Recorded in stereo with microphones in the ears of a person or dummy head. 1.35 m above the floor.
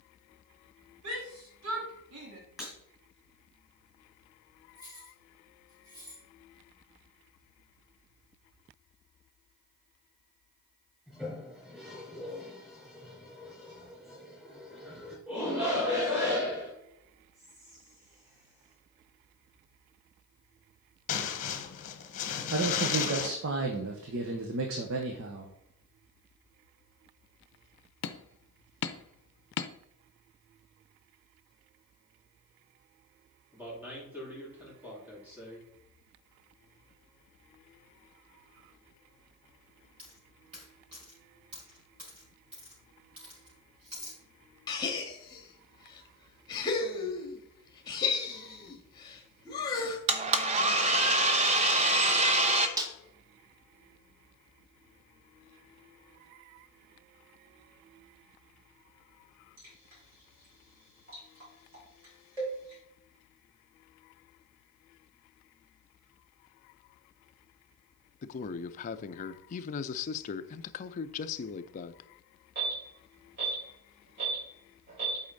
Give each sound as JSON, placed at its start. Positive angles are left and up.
{"t": 1.0, "sound": "a shout", "side_deg": -75, "distance_m": 3.0}
{"t": 2.6, "sound": "breaking glass", "side_deg": -5, "distance_m": 3.0}
{"t": 4.8, "sound": "keys jangling", "side_deg": -20, "distance_m": 3.5}
{"t": 11.1, "sound": "a toilet flushing", "side_deg": -5, "distance_m": 4.5}
{"t": 15.3, "sound": "a shout", "side_deg": -10, "distance_m": 2.0}
{"t": 17.3, "sound": "whispering", "side_deg": -10, "distance_m": 1.5}
{"t": 21.1, "sound": "tearing paper", "side_deg": 40, "distance_m": 1.2}
{"t": 22.5, "sound": "a man speaking", "side_deg": -65, "distance_m": 1.1}
{"t": 28.0, "sound": "hammering", "side_deg": 65, "distance_m": 0.7}
{"t": 33.5, "sound": "a man speaking", "side_deg": -10, "distance_m": 2.5}
{"t": 40.0, "sound": "a dropped coin", "side_deg": -35, "distance_m": 5.0}
{"t": 44.7, "sound": "a gasp", "side_deg": 25, "distance_m": 1.8}
{"t": 50.1, "sound": "a blender", "side_deg": -35, "distance_m": 0.8}
{"t": 52.8, "sound": "a snare drum", "side_deg": -25, "distance_m": 0.9}
{"t": 59.6, "sound": "dripping", "side_deg": -65, "distance_m": 5.0}
{"t": 62.4, "sound": "a cowbell", "side_deg": 15, "distance_m": 1.4}
{"t": 68.2, "sound": "a man speaking", "side_deg": 40, "distance_m": 0.6}
{"t": 72.5, "sound": "an alarm", "side_deg": -55, "distance_m": 4.5}